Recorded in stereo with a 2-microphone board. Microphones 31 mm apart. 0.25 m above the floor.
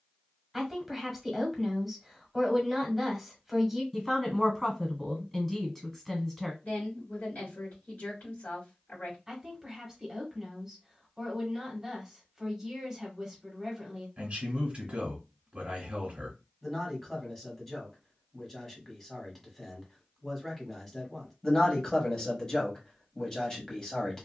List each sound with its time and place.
0.5 s a woman speaking: 5° right (ahead or behind), 1.2 m
3.9 s a woman speaking: centre (ahead or behind), 1.3 m
6.6 s a woman speaking: 45° left (ahead or behind), 2 m
9.3 s a woman speaking: 15° right (ahead or behind), 1.3 m
14.2 s a man speaking: 35° right (ahead or behind), 1.3 m
16.6 s a man speaking: 5° left (ahead or behind), 1.4 m
21.4 s a man speaking: 15° left (ahead or behind), 1.2 m